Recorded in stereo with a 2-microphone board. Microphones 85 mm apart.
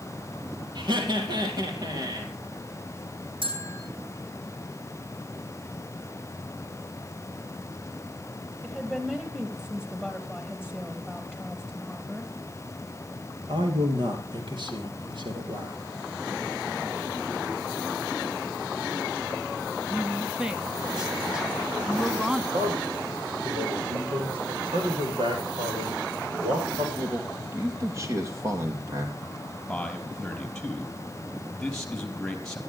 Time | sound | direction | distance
0.8 | laughter | 60° right (ahead or behind) | 4.5 m
3.4 | a bell | 75° right (ahead or behind) | 5.5 m
8.6 | a woman speaking | 10° right (ahead or behind) | 4 m
13.5 | a man speaking | 65° right (ahead or behind) | 4 m
19.9 | a woman speaking | 10° right (ahead or behind) | 1.0 m
22.5 | a man speaking | 80° right | 7.5 m
27.0 | a man speaking | 35° right (ahead or behind) | 3.5 m
29.7 | a man speaking | 5° left (ahead or behind) | 4 m